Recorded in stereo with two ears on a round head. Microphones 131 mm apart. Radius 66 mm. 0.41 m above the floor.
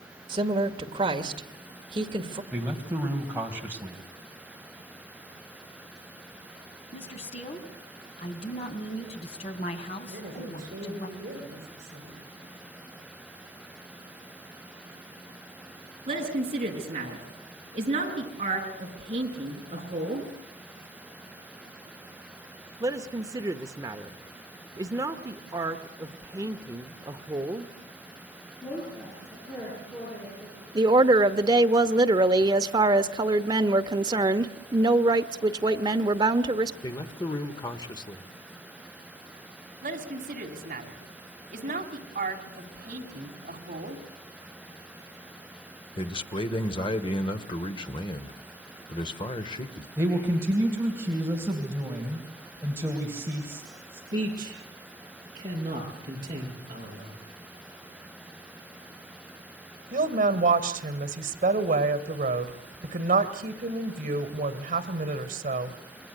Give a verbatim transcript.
Similar to Christ, he conf- They left the room cautiously. Mister Steele, I do not mean you to disturb my house. Let us consider this matter. Is not the art of painting a whole? Let us consider this matter. Is not the art of painting a whole? The order of the day was literally, as far as colored men were concerned, no rights which white men were bound to respect. They left the room consciously. Let us consider this matter. Is not the art of painting a whole? They displayed anxiety enough to reach land, but as far as she could... They will continue to accuse us of doing until we cease. Speech cannot contain power. The old man watched him as he sped away up the road, and could not keep him in view more than half a minute or so.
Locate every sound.
0.3 s a woman speaking: 30° right (ahead or behind), 1.7 m
2.5 s a man speaking: 10° right (ahead or behind), 2.5 m
6.9 s a woman speaking: 40° left (ahead or behind), 3 m
10.1 s a woman speaking: 55° right (ahead or behind), 7.5 m
16.1 s a man speaking: 35° right (ahead or behind), 6 m
22.8 s a man speaking: 20° right (ahead or behind), 0.9 m
28.6 s a woman speaking: 20° left (ahead or behind), 9 m
30.8 s a woman speaking: 30° right (ahead or behind), 0.9 m
36.8 s a man speaking: 30° left (ahead or behind), 1.4 m
39.8 s a man speaking: 55° right (ahead or behind), 3.5 m
46.0 s a man speaking: 35° left (ahead or behind), 1.3 m
50.0 s a man speaking: 15° right (ahead or behind), 2.5 m
54.1 s a man speaking: 30° right (ahead or behind), 7 m
59.9 s a woman speaking: 60° right (ahead or behind), 1.6 m